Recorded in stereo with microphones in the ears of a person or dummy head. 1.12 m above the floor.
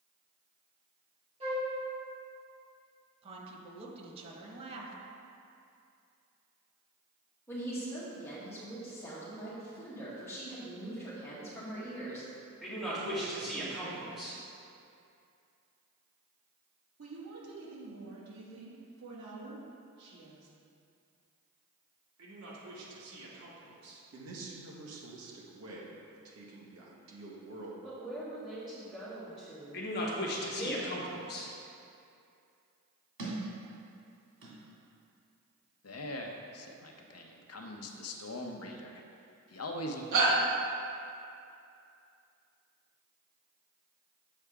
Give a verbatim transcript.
Pond people looked at each other and laughed. When he spoke again, his words sounded like thunder, for she had removed her hands from her ears. I do not wish to see accomplice. Will you want anything more, do you think, for an hour? She asked. I do not wish to see accomplice. In this universalistic way of taking the ideal world. But where were they to go to? I do not wish to see accomplice. There, said my companion, comes the Storm Raider. He always... Ah!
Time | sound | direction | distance
1.4 | a flute | 35° right (ahead or behind) | 1.9 m
3.2 | a woman speaking | 25° right (ahead or behind) | 1.1 m
7.5 | a woman speaking | 5° left (ahead or behind) | 1.8 m
12.6 | a man speaking | 5° right (ahead or behind) | 1.8 m
17.0 | a woman speaking | 80° right | 1.7 m
22.2 | a man speaking | 80° right | 1.9 m
24.1 | a man speaking | 70° right (ahead or behind) | 1.3 m
27.8 | a woman speaking | 10° right (ahead or behind) | 2.5 m
29.7 | a man speaking | 50° left (ahead or behind) | 0.9 m
33.2 | a thud | 65° right (ahead or behind) | 2.0 m
35.8 | a man speaking | 75° left (ahead or behind) | 0.7 m
40.1 | a shout | 50° right (ahead or behind) | 1.6 m